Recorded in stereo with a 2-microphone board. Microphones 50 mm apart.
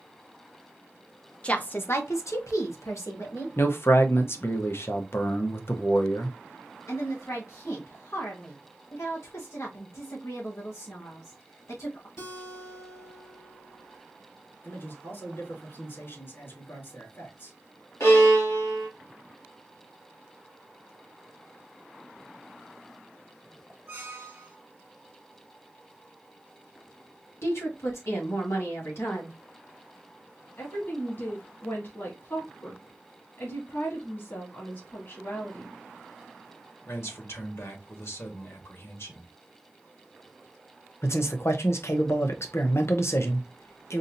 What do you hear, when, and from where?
1.4 s a woman speaking: 25° left (ahead or behind), 0.9 m; by 3.5 s 70° left (ahead or behind), 2 m
3.6 s a man speaking: 50° left (ahead or behind), 0.8 m
6.9 s a woman speaking: 80° left, 1.4 m
12.2 s a guitar: 80° left, 4 m
14.6 s a man speaking: 50° left (ahead or behind), 2.5 m
18.0 s a violin: 70° left (ahead or behind), 2 m
23.9 s a squeak: 50° right (ahead or behind), 1.2 m
27.4 s a woman speaking: 60° left (ahead or behind), 1.8 m
30.6 s a woman speaking: 55° left (ahead or behind), 3 m
36.9 s a man speaking: 55° left (ahead or behind), 1.5 m
41.0 s a man speaking: 60° left (ahead or behind), 0.7 m